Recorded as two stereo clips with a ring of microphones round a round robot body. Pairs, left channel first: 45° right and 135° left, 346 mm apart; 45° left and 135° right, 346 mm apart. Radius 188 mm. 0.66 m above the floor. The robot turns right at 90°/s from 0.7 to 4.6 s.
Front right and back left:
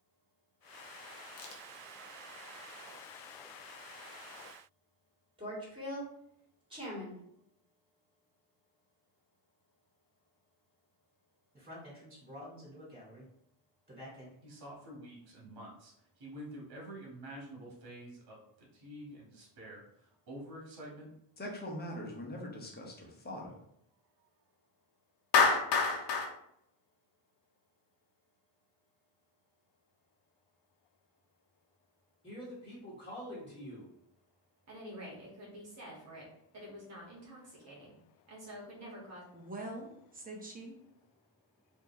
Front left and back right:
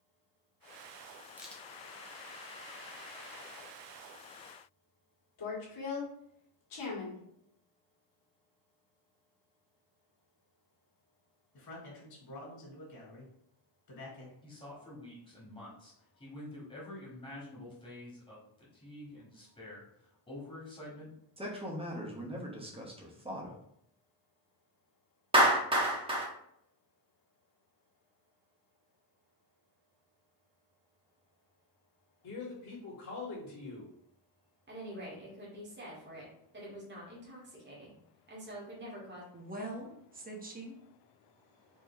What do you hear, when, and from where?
1.4 s a crack: 55° right, 0.9 m; by 1.6 s 30° right, 0.9 m
5.4 s a woman speaking: 60° left, 2.5 m
11.5 s a man speaking: 70° left, 2.5 m
14.4 s a man speaking: 120° left, 1.3 m
21.4 s a man speaking: 75° right, 1.1 m
25.3 s a clap: 60° right, 0.8 m
32.2 s a man speaking: 25° left, 2 m
34.7 s a woman speaking: 170° left, 1.5 m
39.3 s a woman speaking: straight behind, 1.0 m